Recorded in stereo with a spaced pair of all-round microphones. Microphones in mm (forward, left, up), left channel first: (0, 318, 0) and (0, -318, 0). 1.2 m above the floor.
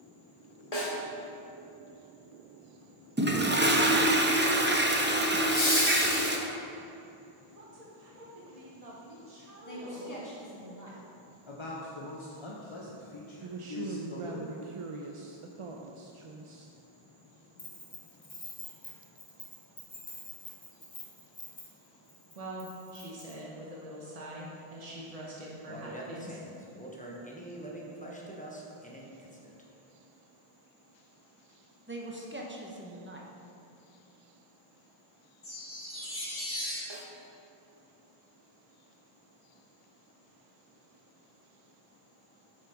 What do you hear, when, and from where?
0.7 s a snare drum: 75° left (ahead or behind), 1.9 m
3.2 s a toilet flushing: 15° right (ahead or behind), 0.7 m
5.4 s laughter: 50° left (ahead or behind), 0.8 m
7.5 s a woman speaking: 70° right (ahead or behind), 1.0 m
9.7 s a man speaking: 30° left (ahead or behind), 2 m
11.5 s a man speaking: 50° left (ahead or behind), 0.8 m
13.4 s a woman speaking: 55° right (ahead or behind), 0.6 m
17.6 s keys jangling: 45° left (ahead or behind), 1.7 m
22.4 s a woman speaking: 70° right (ahead or behind), 1.1 m
25.7 s a man speaking: 10° left (ahead or behind), 1.2 m
31.9 s a man speaking: 20° right (ahead or behind), 1.0 m
35.4 s a chime: 85° left, 2.5 m
36.9 s a snare drum: 40° right (ahead or behind), 1.2 m